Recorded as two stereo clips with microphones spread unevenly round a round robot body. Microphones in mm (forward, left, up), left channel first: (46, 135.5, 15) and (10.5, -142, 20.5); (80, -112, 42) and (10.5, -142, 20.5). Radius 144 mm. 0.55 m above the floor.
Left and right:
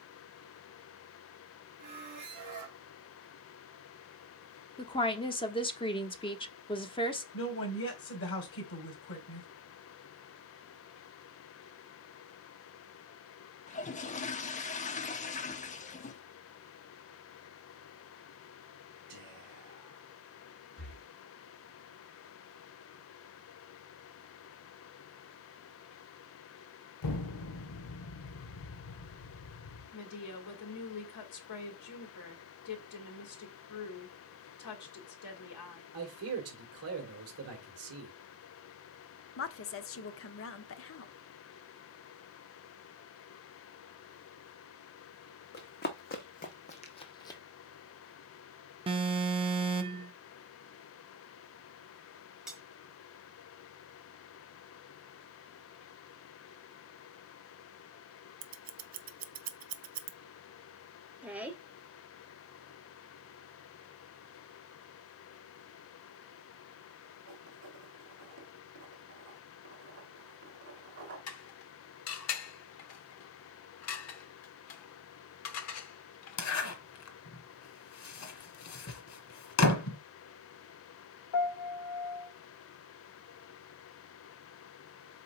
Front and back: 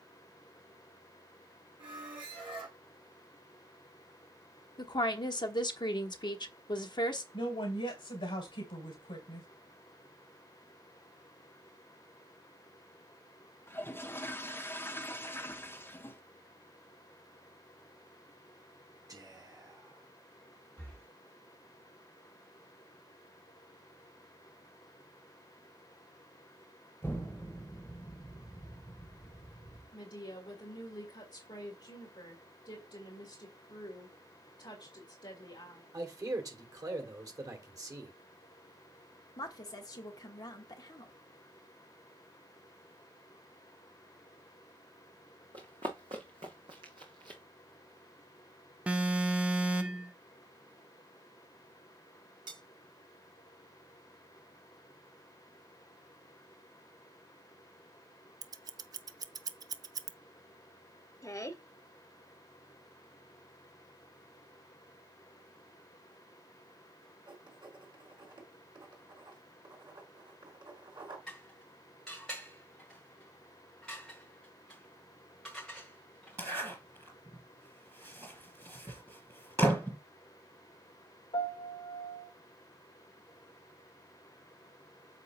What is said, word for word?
The quietness of this greeting speech was first... No one yet, said the housekeeper with quickness. Medea, with a newly cut spray of juniper, dipped in a mystic brew, touched its deadly eye. I fear to declare those that I can see. Matva says she will come round, but how? Hey?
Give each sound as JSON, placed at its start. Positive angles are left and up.
{"t": 1.8, "sound": "a squeak", "azimuth_deg": -165, "distance_m": 3.0}
{"t": 4.8, "sound": "a woman speaking", "azimuth_deg": 15, "distance_m": 1.1}
{"t": 7.3, "sound": "a woman speaking", "azimuth_deg": 45, "distance_m": 3.0}
{"t": 13.7, "sound": "a toilet flushing", "azimuth_deg": 85, "distance_m": 0.6}
{"t": 19.1, "sound": "whispering", "azimuth_deg": -120, "distance_m": 4.0}
{"t": 20.8, "sound": "breathing", "azimuth_deg": 120, "distance_m": 1.6}
{"t": 27.0, "sound": "an explosion", "azimuth_deg": 105, "distance_m": 0.9}
{"t": 29.9, "sound": "a woman speaking", "azimuth_deg": 75, "distance_m": 2.5}
{"t": 35.9, "sound": "a man speaking", "azimuth_deg": -135, "distance_m": 2.5}
{"t": 39.4, "sound": "a woman speaking", "azimuth_deg": 65, "distance_m": 0.9}
{"t": 45.5, "sound": "running footsteps", "azimuth_deg": 140, "distance_m": 1.5}
{"t": 48.9, "sound": "an alarm", "azimuth_deg": -155, "distance_m": 0.6}
{"t": 52.5, "sound": "cutlery clinking", "azimuth_deg": 175, "distance_m": 1.0}
{"t": 58.4, "sound": "scissors", "azimuth_deg": -155, "distance_m": 0.6}
{"t": 61.2, "sound": "a woman speaking", "azimuth_deg": -15, "distance_m": 1.2}
{"t": 67.3, "sound": "writing", "azimuth_deg": -150, "distance_m": 4.5}
{"t": 71.3, "sound": "dishes clattering", "azimuth_deg": 115, "distance_m": 0.9}
{"t": 76.4, "sound": "a zipper", "azimuth_deg": 125, "distance_m": 1.7}
{"t": 81.3, "sound": "a piano", "azimuth_deg": 65, "distance_m": 1.0}